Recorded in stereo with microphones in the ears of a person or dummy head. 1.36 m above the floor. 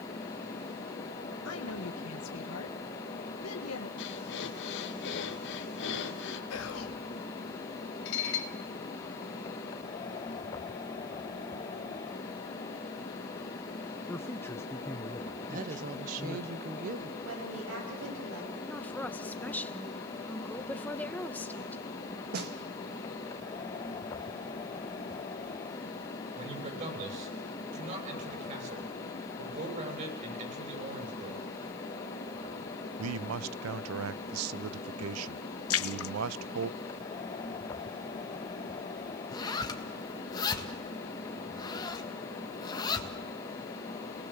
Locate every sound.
1.4 s a woman speaking: 80° left, 1.5 m
4.0 s breathing: 65° left (ahead or behind), 1.8 m
6.5 s whispering: 80° left, 0.9 m
8.1 s dishes clattering: 65° left (ahead or behind), 2 m
14.1 s a man speaking: 10° left (ahead or behind), 0.9 m
15.5 s a woman speaking: 45° right (ahead or behind), 1.7 m
17.2 s a woman speaking: 85° right, 7.5 m
18.7 s a woman speaking: 5° left (ahead or behind), 1.3 m
22.3 s a snare drum: 50° right (ahead or behind), 1.6 m
26.4 s a man speaking: 40° right (ahead or behind), 7.5 m
33.0 s a man speaking: 85° right, 0.8 m
35.7 s a splash: 65° left (ahead or behind), 0.7 m
39.3 s a zipper: 20° left (ahead or behind), 1.8 m